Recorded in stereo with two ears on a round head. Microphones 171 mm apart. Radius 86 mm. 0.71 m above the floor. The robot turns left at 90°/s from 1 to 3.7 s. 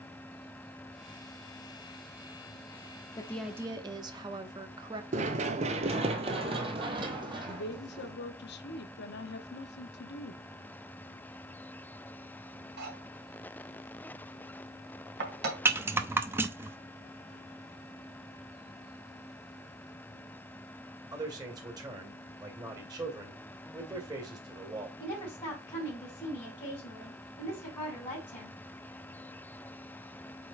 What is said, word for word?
But the idea is, however, correctly defended. The babies are going to sleep and I have nothing to do. Other saints return, like naughty children, with their faces to the wall. He never stopped coming to see me occasionally, and Mister Carter liked him.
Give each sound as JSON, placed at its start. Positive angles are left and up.
{"t": 3.2, "sound": "a woman speaking", "azimuth_deg": 25, "distance_m": 1.0}
{"t": 5.1, "sound": "running footsteps", "side_deg": -40, "distance_m": 0.8}
{"t": 7.5, "sound": "a woman speaking", "side_deg": 60, "distance_m": 0.9}
{"t": 12.8, "sound": "cutlery clinking", "side_deg": -65, "distance_m": 3.0}
{"t": 15.7, "sound": "a rattle", "side_deg": -10, "distance_m": 0.6}
{"t": 21.1, "sound": "a man speaking", "side_deg": -20, "distance_m": 2.5}
{"t": 25.0, "sound": "a woman speaking", "side_deg": 30, "distance_m": 4.0}